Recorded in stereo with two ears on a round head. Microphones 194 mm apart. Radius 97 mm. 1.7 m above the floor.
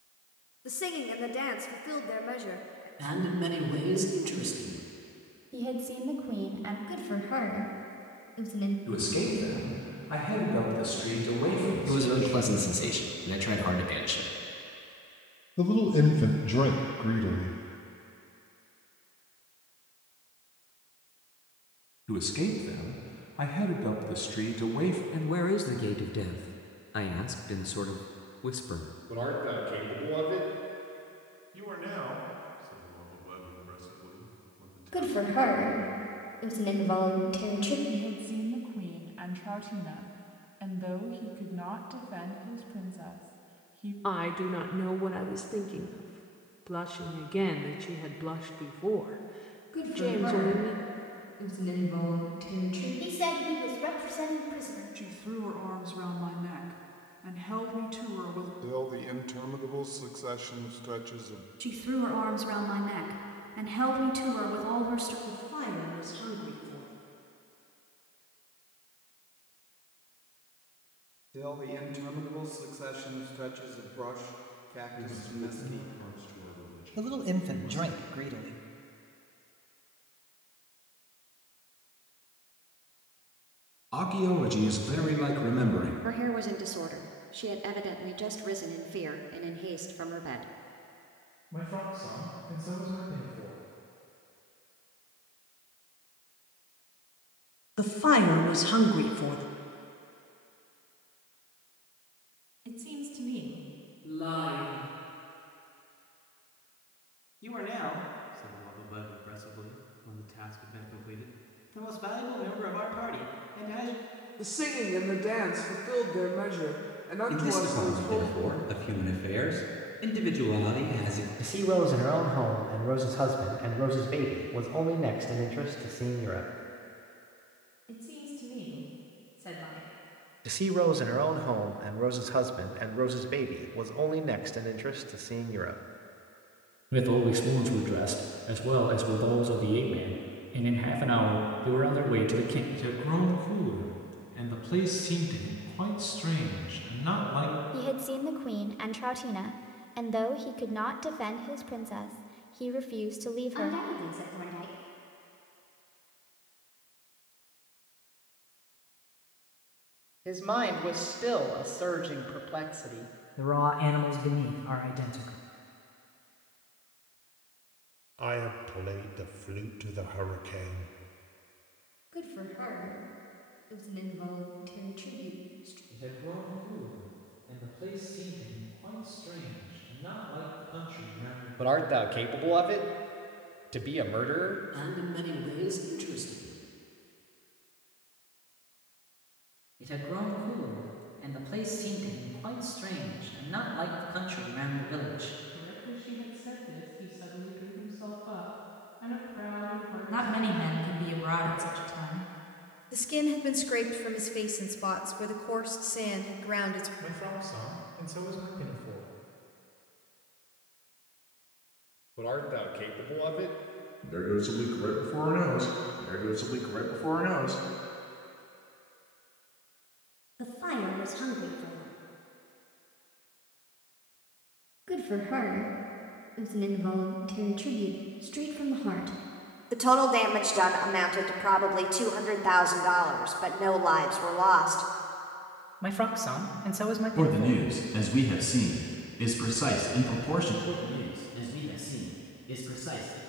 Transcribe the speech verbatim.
The singing and the dance fulfilled their measure. And in many ways interesting. He had seen the Queen, and good for her. It was an in- To escape them, I headed up the street away from the It was a really pleasant sensation, and I tried hard to banish it. The little infant drank greedily. To escape them, I headed up the street away from... And where is the gate of death? I asked in a sort of whisper. But art thou capable of it? You are now, said the lovely web impressively. Good for her. It was an involuntary tribute. He had seen the Queen and Troutina, and though he could not defend his princess, he... I do not know what I was thinking of, blushing again that she had blushed before. Good for James her. Only... It was an involuntary tribute. He said he was representing a prisoner. She threw her arms round my neck and held me to her with... Till the interminable succession of stretches of... She threw her arms round my neck and held me to her with all her strength. The fire was hungry for me. Till the interminable succession of stretches of brush, cactus, and mesquite. The little infant drank greedily. Archaeology is very like remembering. Her hair was in disorder. She had evidently just risen in fear and in haste from her bed. My frock, son, and so was my pinafore. The fire was hungry for them. It seems to me. Lying. You are now, said the lovely web impressively, when the task had been completed, the most valuable member of our party, and as... The singing and the dance fulfilled their measure, and unto us those hopeful of human affairs, individuality has it. To see Rose in her own home, and Rose's husband, and Rose's baby, was only next in interest to seeing Europe. It seems to me, said Mike. To see Rose in her own home, and Rose's husband, and Rose's baby, was only next in interest to seeing Europe. With all the spoons were dressed, as well as with those of the ape man, and in half an hour they were on their way to the king. It had grown cooler, and the place seemed to him quite strange, and not like... He had seen the Queen and Troutina, and though he could not defend his princess, he refused to leave her. Undoubtedly, said Thorndyke. His mind was still a surging perplexity. The raw animals beneath are identical. I have played the flute to the hurricane. Good for her. It was an involuntary tribute. It had grown cooler, and the place seemed to him quite strange, and not like the country around. But art thou capable of it? To be a murderer? And in many ways interesting. It had grown cooler, and the place seemed to him quite strange, and not like the country around the village. Directly she had said this, he suddenly drew himself up, and a proud heart. Not many men can be abroad at such a time. The skin had been scraped from his face in spots where the coarse sand had ground its... My frock song, and so was my pinafore. But art thou capable of it? There goes a leak right before our nose. There goes a leak right before our nose. The fire was hungry for them. Good for her. It was an involuntary tribute, straight from the heart. The total damage done amounted to probably two hundred thousand dollars, but no lives were lost. My frock song, and so is my... For the news, as we have seen, is precise in proportion... For the news, as we have seen, is precise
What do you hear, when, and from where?
0.7 s a woman speaking: 55° left (ahead or behind), 0.5 m
3.0 s a man speaking: 35° right (ahead or behind), 2 m
5.5 s a woman speaking: 15° right (ahead or behind), 1.0 m
6.9 s a woman speaking: 60° left (ahead or behind), 1.2 m
8.9 s a man speaking: 80° left, 4.5 m
11.9 s a man speaking: 80° left, 1.5 m
15.6 s a man speaking: 30° left (ahead or behind), 0.6 m
22.1 s a man speaking: 75° left (ahead or behind), 1.5 m
25.1 s a man speaking: 55° left (ahead or behind), 0.6 m
29.1 s a man speaking: 25° right (ahead or behind), 3.5 m
31.5 s a man speaking: 35° right (ahead or behind), 3.5 m
34.9 s a woman speaking: 25° left (ahead or behind), 1.4 m
37.9 s a woman speaking: 10° right (ahead or behind), 1.4 m
44.0 s a woman speaking: 5° left (ahead or behind), 0.7 m
49.7 s a woman speaking: 85° left, 3.5 m
53.0 s a woman speaking: 35° left (ahead or behind), 1.9 m
55.0 s a woman speaking: 5° right (ahead or behind), 2.5 m
58.6 s a man speaking: 20° right (ahead or behind), 0.7 m
61.6 s a woman speaking: 55° right (ahead or behind), 1.8 m
65.2 s a woman speaking: 30° left (ahead or behind), 2.5 m
71.3 s a man speaking: 15° right (ahead or behind), 1.2 m
75.0 s a man speaking: 60° left (ahead or behind), 3.5 m
77.0 s a man speaking: 30° right (ahead or behind), 0.8 m
83.9 s a man speaking: centre (ahead or behind), 1.8 m
86.0 s a woman speaking: 55° right (ahead or behind), 0.6 m
91.5 s a man speaking: 20° left (ahead or behind), 3.5 m
97.8 s a woman speaking: 80° left, 1.0 m
102.7 s a woman speaking: 50° right (ahead or behind), 2.5 m
104.0 s a woman speaking: 50° left (ahead or behind), 4 m
107.4 s a man speaking: 35° left (ahead or behind), 1.8 m
114.4 s a woman speaking: centre (ahead or behind), 0.9 m
117.3 s a man speaking: 30° left (ahead or behind), 1.6 m
121.4 s a man speaking: 10° right (ahead or behind), 0.8 m
127.9 s a woman speaking: 15° left (ahead or behind), 2.5 m
130.4 s a man speaking: 45° right (ahead or behind), 0.6 m
136.9 s a man speaking: 60° right (ahead or behind), 1.4 m
142.7 s a man speaking: 70° left (ahead or behind), 1.9 m
147.7 s a woman speaking: centre (ahead or behind), 0.6 m
153.6 s a woman speaking: 65° left (ahead or behind), 1.3 m
160.2 s a woman speaking: 5° right (ahead or behind), 0.8 m
163.4 s a man speaking: 90° left, 0.5 m
168.2 s a man speaking: 35° right (ahead or behind), 0.8 m
172.1 s a woman speaking: 65° left (ahead or behind), 1.9 m
175.9 s a man speaking: 25° right (ahead or behind), 3.5 m
181.6 s a man speaking: 25° right (ahead or behind), 0.6 m
184.7 s a man speaking: 30° right (ahead or behind), 3 m
189.8 s a man speaking: 15° right (ahead or behind), 3.5 m
195.5 s a woman speaking: 75° left (ahead or behind), 1.9 m
200.1 s a woman speaking: 85° left, 2.5 m
202.9 s a woman speaking: 40° left (ahead or behind), 0.8 m
207.0 s a man speaking: 30° right (ahead or behind), 3 m
212.2 s a man speaking: 40° left (ahead or behind), 1.2 m
214.0 s a man speaking: 25° left (ahead or behind), 3 m
216.0 s a man speaking: 15° left (ahead or behind), 2.0 m
220.4 s a woman speaking: 55° left (ahead or behind), 1.2 m
224.9 s a woman speaking: 5° right (ahead or behind), 2.5 m
229.7 s a woman speaking: 5° right (ahead or behind), 0.8 m
235.8 s a man speaking: centre (ahead or behind), 1.2 m
237.2 s a man speaking: 20° left (ahead or behind), 2.5 m
240.7 s a man speaking: 65° left (ahead or behind), 1.9 m